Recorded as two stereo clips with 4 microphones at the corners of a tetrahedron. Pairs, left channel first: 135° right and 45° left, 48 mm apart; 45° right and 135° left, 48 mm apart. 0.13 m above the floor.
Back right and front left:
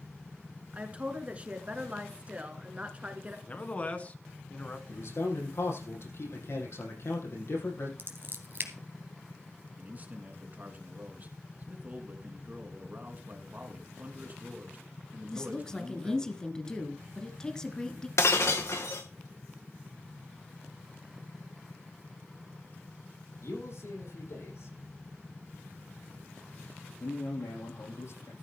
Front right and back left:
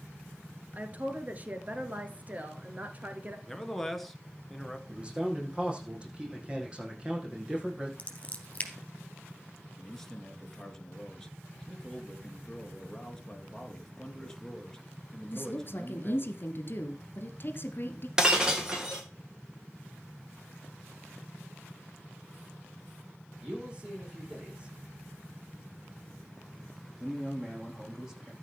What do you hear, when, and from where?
0.7 s a woman speaking: 95° left, 1.8 m
3.5 s a man speaking: 130° right, 1.3 m
4.9 s a man speaking: 155° right, 5 m
8.0 s scissors: 10° left, 2.5 m
9.8 s a man speaking: 30° left, 2 m
15.3 s a woman speaking: 65° right, 1.9 m
18.2 s breaking glass: 150° right, 3 m
23.4 s a man speaking: 155° right, 7.5 m
27.0 s a man speaking: 145° right, 6 m